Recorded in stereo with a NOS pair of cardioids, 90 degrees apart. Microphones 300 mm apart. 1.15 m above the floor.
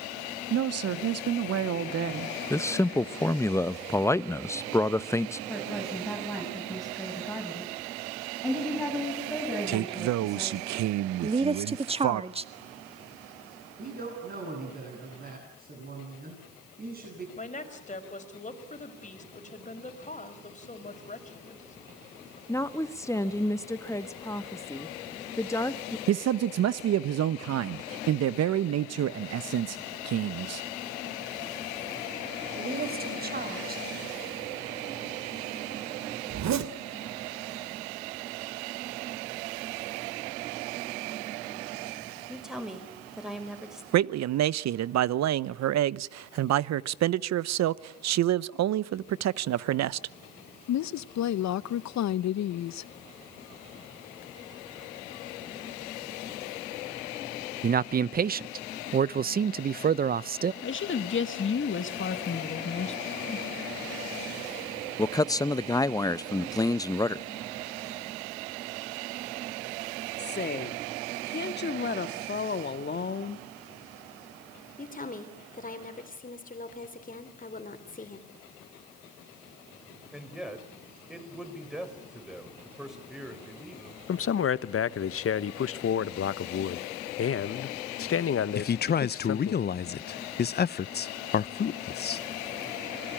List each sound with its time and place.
0.5 s a woman speaking: 55° right, 2.5 m
2.5 s a man speaking: 10° left, 0.9 m
5.5 s a woman speaking: straight ahead, 8 m
9.7 s a man speaking: 70° right, 0.8 m
11.2 s a woman speaking: 20° right, 1.8 m
13.8 s a man speaking: 30° right, 9.5 m
17.4 s a woman speaking: 25° left, 5.5 m
22.5 s a woman speaking: 10° left, 2 m
26.1 s a man speaking: 55° right, 0.9 m
32.5 s a woman speaking: 30° right, 6.5 m
36.3 s a zipper: 65° right, 2.5 m
42.3 s a woman speaking: straight ahead, 6 m
43.9 s a man speaking: 65° right, 0.9 m
50.7 s a woman speaking: 65° left, 0.9 m
57.6 s a man speaking: 30° right, 0.7 m
60.6 s a woman speaking: 40° left, 2 m
65.0 s a man speaking: 10° left, 0.8 m
70.2 s a woman speaking: 35° left, 2 m
74.8 s a woman speaking: 25° left, 4.5 m
80.1 s a man speaking: straight ahead, 7 m
84.1 s a man speaking: 50° left, 1.1 m
88.5 s a man speaking: 35° left, 0.5 m